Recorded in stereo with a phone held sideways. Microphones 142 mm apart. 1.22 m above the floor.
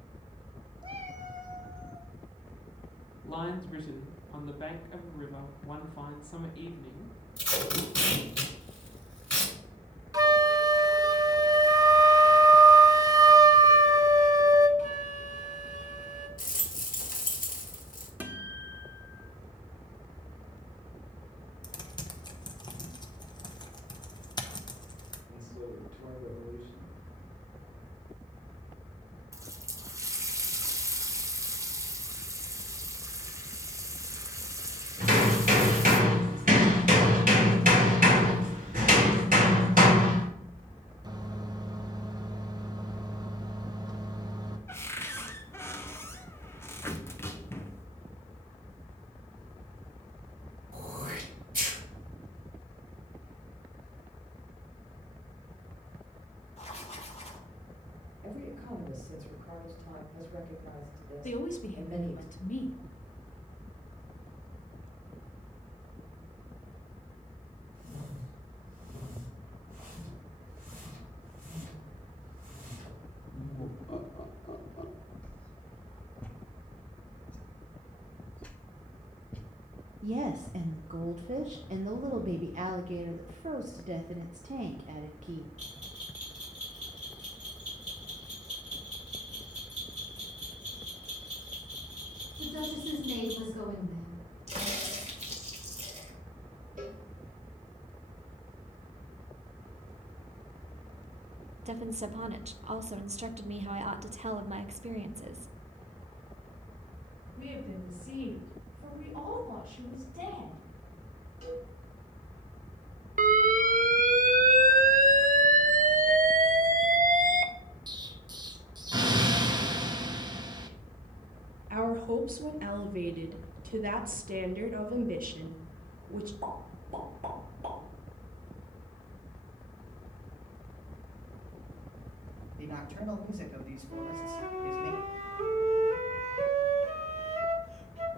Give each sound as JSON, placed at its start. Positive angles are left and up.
{"t": 0.8, "sound": "a cat meowing", "side_deg": -30, "distance_m": 0.5}
{"t": 3.2, "sound": "a woman speaking", "side_deg": 35, "distance_m": 1.6}
{"t": 7.4, "sound": "tape being pulled", "side_deg": 10, "distance_m": 2.0}
{"t": 10.1, "sound": "a flute", "side_deg": -25, "distance_m": 0.6}
{"t": 14.8, "sound": "a flute", "side_deg": 60, "distance_m": 1.4}
{"t": 16.4, "sound": "a rattle", "side_deg": 80, "distance_m": 1.3}
{"t": 18.2, "sound": "a guitar", "side_deg": -10, "distance_m": 0.8}
{"t": 21.6, "sound": "typing on a keyboard", "side_deg": 30, "distance_m": 0.7}
{"t": 25.3, "sound": "a man speaking", "side_deg": -70, "distance_m": 1.7}
{"t": 29.3, "sound": "a running tap", "side_deg": -20, "distance_m": 0.7}
{"t": 35.0, "sound": "hammering", "side_deg": -75, "distance_m": 2.0}
{"t": 41.0, "sound": "a microwave", "side_deg": -30, "distance_m": 0.7}
{"t": 44.7, "sound": "a cupboard door", "side_deg": 15, "distance_m": 0.6}
{"t": 50.7, "sound": "throat clearing", "side_deg": -85, "distance_m": 2.5}
{"t": 56.6, "sound": "writing", "side_deg": 50, "distance_m": 1.2}
{"t": 58.2, "sound": "a woman speaking", "side_deg": -85, "distance_m": 2.0}
{"t": 61.2, "sound": "a woman speaking", "side_deg": 65, "distance_m": 1.0}
{"t": 67.8, "sound": "a whoosh", "side_deg": -80, "distance_m": 3.0}
{"t": 73.3, "sound": "laughter", "side_deg": 45, "distance_m": 0.8}
{"t": 75.2, "sound": "a whoosh", "side_deg": 10, "distance_m": 0.6}
{"t": 80.0, "sound": "a woman speaking", "side_deg": -60, "distance_m": 0.6}
{"t": 85.6, "sound": "a bell", "side_deg": -55, "distance_m": 3.5}
{"t": 92.4, "sound": "a woman speaking", "side_deg": -80, "distance_m": 2.5}
{"t": 94.5, "sound": "a crack", "side_deg": -50, "distance_m": 1.7}
{"t": 96.8, "sound": "a cowbell", "side_deg": -70, "distance_m": 2.5}
{"t": 101.7, "sound": "a woman speaking", "side_deg": -50, "distance_m": 0.5}
{"t": 107.3, "sound": "a woman speaking", "side_deg": -65, "distance_m": 4.0}
{"t": 111.4, "sound": "a cowbell", "side_deg": -50, "distance_m": 3.0}
{"t": 113.2, "sound": "an alarm", "side_deg": -75, "distance_m": 0.5}
{"t": 117.9, "sound": "an explosion", "side_deg": -30, "distance_m": 0.6}
{"t": 121.7, "sound": "a woman speaking", "side_deg": -80, "distance_m": 0.9}
{"t": 126.4, "sound": "a pop", "side_deg": -75, "distance_m": 3.0}
{"t": 132.6, "sound": "a man speaking", "side_deg": -70, "distance_m": 2.0}
{"t": 133.9, "sound": "a flute", "side_deg": -50, "distance_m": 0.8}